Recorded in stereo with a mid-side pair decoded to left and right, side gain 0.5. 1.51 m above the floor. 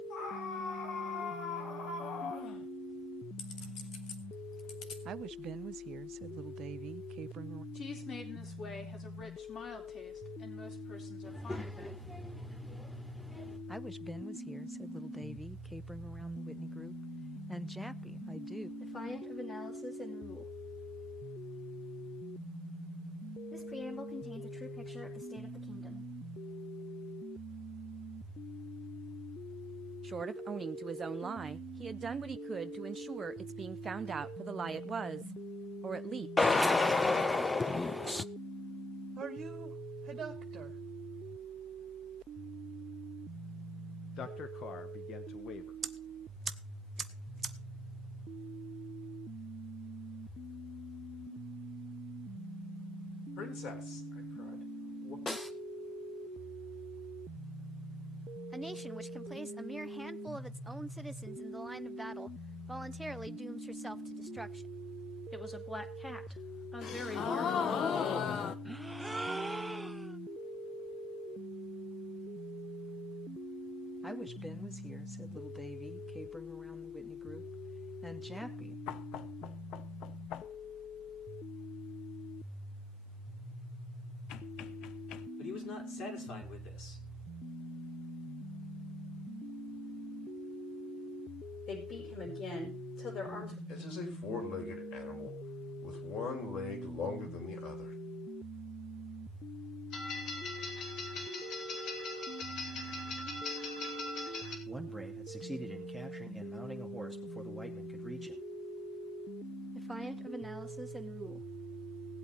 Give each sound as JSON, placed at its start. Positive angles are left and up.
{"t": 0.1, "sound": "a scream", "azimuth_deg": 65, "distance_m": 6.0}
{"t": 3.4, "sound": "a clink", "azimuth_deg": 60, "distance_m": 2.5}
{"t": 5.0, "sound": "a woman speaking", "azimuth_deg": -55, "distance_m": 0.6}
{"t": 7.8, "sound": "a woman speaking", "azimuth_deg": 45, "distance_m": 4.0}
{"t": 11.2, "sound": "a child speaking", "azimuth_deg": 20, "distance_m": 3.5}
{"t": 13.7, "sound": "a woman speaking", "azimuth_deg": 10, "distance_m": 0.8}
{"t": 18.8, "sound": "a woman speaking", "azimuth_deg": 40, "distance_m": 3.5}
{"t": 23.5, "sound": "a woman speaking", "azimuth_deg": 25, "distance_m": 3.0}
{"t": 30.0, "sound": "a woman speaking", "azimuth_deg": -35, "distance_m": 0.6}
{"t": 36.4, "sound": "a drill", "azimuth_deg": 30, "distance_m": 0.5}
{"t": 39.2, "sound": "a woman speaking", "azimuth_deg": -45, "distance_m": 2.5}
{"t": 44.2, "sound": "a man speaking", "azimuth_deg": 55, "distance_m": 1.2}
{"t": 45.8, "sound": "ticking", "azimuth_deg": -35, "distance_m": 1.1}
{"t": 53.4, "sound": "a man speaking", "azimuth_deg": 60, "distance_m": 4.5}
{"t": 55.3, "sound": "a snare drum", "azimuth_deg": 25, "distance_m": 1.7}
{"t": 58.5, "sound": "a woman speaking", "azimuth_deg": -10, "distance_m": 0.8}
{"t": 65.3, "sound": "a woman speaking", "azimuth_deg": 20, "distance_m": 2.5}
{"t": 66.8, "sound": "a gasp", "azimuth_deg": 55, "distance_m": 1.2}
{"t": 68.7, "sound": "a gasp", "azimuth_deg": -15, "distance_m": 0.7}
{"t": 74.0, "sound": "a woman speaking", "azimuth_deg": 15, "distance_m": 2.5}
{"t": 78.9, "sound": "knocking", "azimuth_deg": 65, "distance_m": 0.8}
{"t": 85.4, "sound": "a man speaking", "azimuth_deg": 60, "distance_m": 5.0}
{"t": 91.7, "sound": "a woman speaking", "azimuth_deg": 55, "distance_m": 5.0}
{"t": 93.7, "sound": "a man speaking", "azimuth_deg": 65, "distance_m": 5.0}
{"t": 99.9, "sound": "a bell", "azimuth_deg": 60, "distance_m": 4.5}
{"t": 104.7, "sound": "a man speaking", "azimuth_deg": -5, "distance_m": 2.5}
{"t": 109.8, "sound": "a woman speaking", "azimuth_deg": -10, "distance_m": 2.5}